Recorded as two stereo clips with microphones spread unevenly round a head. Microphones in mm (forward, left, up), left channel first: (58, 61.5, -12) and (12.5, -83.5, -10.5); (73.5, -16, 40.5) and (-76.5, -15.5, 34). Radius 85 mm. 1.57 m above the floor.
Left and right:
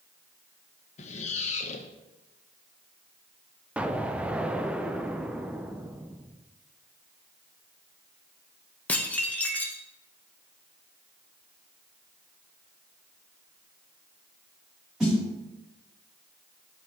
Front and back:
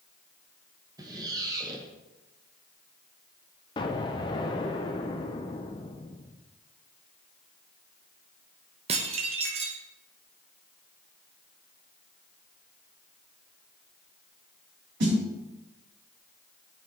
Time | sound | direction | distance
1.0 | a squeak | 110° left | 0.8 m
3.8 | an explosion | 35° right | 0.6 m
8.9 | dishes clattering | 150° left | 0.8 m
15.0 | a snare drum | 165° left | 3.5 m